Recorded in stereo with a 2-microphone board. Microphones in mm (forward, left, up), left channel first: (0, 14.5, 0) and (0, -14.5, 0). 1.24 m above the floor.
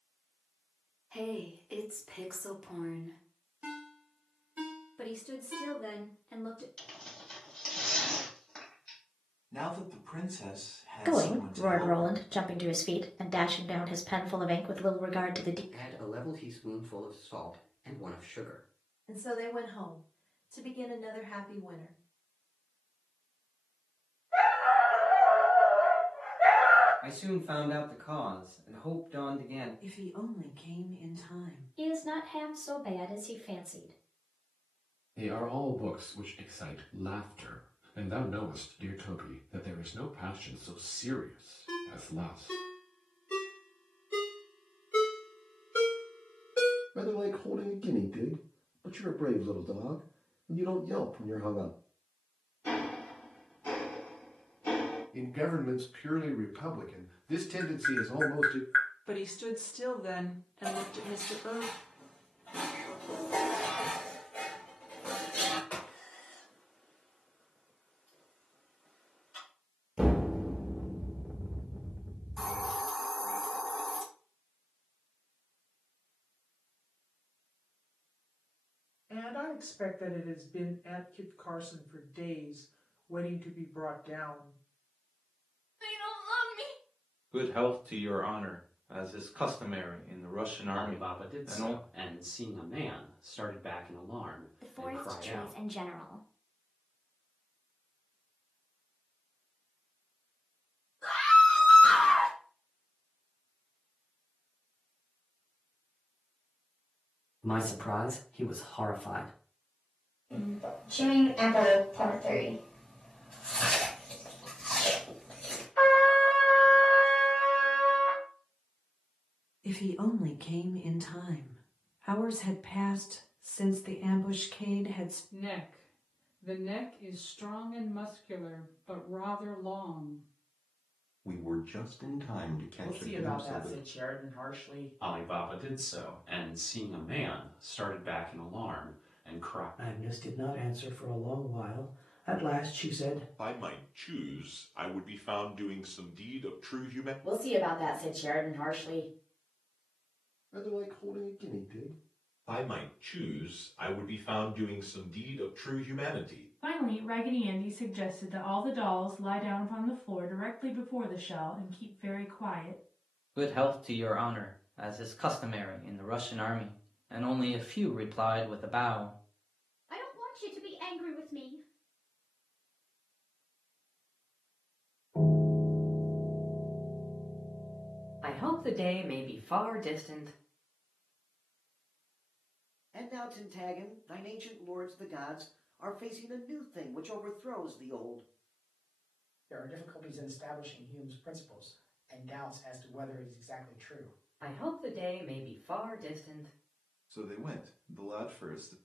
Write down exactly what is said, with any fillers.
Hey, it's pixel porn. But he stood still then and looked at... Now that the princess has Going, roared Roland, jumping to his feet and dashing down his pen full of ink with little regard to the deep... Add a level teaspoonful of salt and one of sugar. And so they went home to begin another happy winter. I soon found out the cause, and hope dawned again. If he only came in time. He is not half so bad as he fancied. They are all books which excite laughter, and thou knowest, dear Toby, that there is no passion so serious as lust. Rather like holding a guinea pig, but you're a brave little dog, and you don't yelp when you're hung up. In governments purely Republican, this tendency is almost... A... But he stood still then and looked at Mister Irwin. And I expect that it has been at Kit Carson for days, waiting to be brought down. They don't love me. Good health to your honor, as is customary in the Russian army. Baba did so, and, and seeing a man, started back in alarm. The forest trees out. In general. My surprise, he was horrified. Chewing episode part three. If he only came in time. Hours had passed since the ambuscade had... Neck. The neck is strong and muscular, but rather long. We were just in time to catch we'll a see about that, said Sheridan harshly. Ali Baba did so, and seeing a man, started back in alarm and cried. Agnes did not answer for a long while. At last she said, If I might choose, I would be found doing some deed of true humanity. We'll see about that, said Sheridan harshly. Rather like holding a guinea pig. If I might choose, I would be found doing some deed of true humanity. Finally, Raggedy Andy suggested that all the dolls lie down upon the floor directly before the shell and keep very quiet. Good health to your honor, as is customary in the Russian army, and only a few replied with a bow. I don't want you to be angry with me. I hope the day may be far distant. And now, Tintaggon, thine ancient lords the gods, are facing a new thing which overthrows the old. There are difficulties in establishing Hume's principles, and doubts as to whether it is exactly true. I hope the day may be far distant. So they went, the lad first,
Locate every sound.
1.1 s a woman speaking: 25° right (ahead or behind), 0.9 m
3.6 s a ringtone: 60° right (ahead or behind), 1.0 m
5.0 s a woman speaking: 45° left (ahead or behind), 0.7 m
6.8 s tearing paper: 35° left (ahead or behind), 1.5 m
9.5 s a man speaking: 20° left (ahead or behind), 1.4 m
11.1 s a woman speaking: 20° left (ahead or behind), 0.5 m
15.7 s a man speaking: 20° left (ahead or behind), 0.9 m
19.1 s a woman speaking: 85° left, 0.9 m
24.3 s a dog barking: 30° left (ahead or behind), 1.4 m
27.0 s a man speaking: 70° right (ahead or behind), 1.0 m
29.8 s a woman speaking: 65° left (ahead or behind), 1.4 m
31.8 s a woman speaking: 15° right (ahead or behind), 1.3 m
35.2 s a man speaking: 65° right (ahead or behind), 1.0 m
41.7 s a ringtone: 70° left (ahead or behind), 1.7 m
47.0 s a man speaking: 70° right (ahead or behind), 0.6 m
52.6 s ticking: 70° left (ahead or behind), 1.0 m
55.1 s a man speaking: 5° left (ahead or behind), 1.0 m
57.6 s tapping: 30° left (ahead or behind), 0.8 m
59.1 s a woman speaking: 35° left (ahead or behind), 0.6 m
60.6 s dishes clattering: 65° left (ahead or behind), 1.0 m
65.7 s a crack: 85° left, 1.9 m
70.0 s an explosion: 45° right (ahead or behind), 0.8 m
72.4 s a hiss: centre (ahead or behind), 1.0 m
79.1 s a woman speaking: 85° left, 1.2 m
85.8 s crying: 40° left (ahead or behind), 0.8 m
87.3 s a man speaking: 50° right (ahead or behind), 0.7 m
90.7 s a man speaking: 30° right (ahead or behind), 0.6 m
94.6 s a woman speaking: centre (ahead or behind), 0.7 m
101.0 s a scream: 85° left, 1.0 m
107.4 s a man speaking: 90° left, 2 m
110.3 s chewing: 45° left (ahead or behind), 1.6 m
115.8 s a trumpet: 80° left, 2 m
119.7 s a woman speaking: 40° left (ahead or behind), 0.6 m
125.3 s a woman speaking: 60° left (ahead or behind), 1.4 m
131.2 s a man speaking: 65° left (ahead or behind), 0.9 m
132.8 s a woman speaking: 65° left (ahead or behind), 1.7 m
135.0 s a man speaking: 25° left (ahead or behind), 1.7 m
139.8 s a man speaking: 70° left (ahead or behind), 1.0 m
143.4 s a man speaking: 20° right (ahead or behind), 0.6 m
147.2 s a woman speaking: 25° left (ahead or behind), 1.8 m
150.5 s a man speaking: 75° left (ahead or behind), 1.0 m
152.5 s a man speaking: 90° left, 2 m
156.6 s a woman speaking: 85° left, 2.5 m
163.4 s a man speaking: 30° right (ahead or behind), 0.6 m
169.9 s a woman speaking: 45° left (ahead or behind), 0.7 m
175.2 s a piano: 55° left (ahead or behind), 0.7 m
178.2 s a man speaking: 45° right (ahead or behind), 0.7 m
182.9 s a man speaking: 50° right (ahead or behind), 0.7 m
189.5 s a man speaking: 80° left, 1.8 m
194.4 s a man speaking: 70° right (ahead or behind), 1.2 m
197.1 s a man speaking: 65° right (ahead or behind), 0.6 m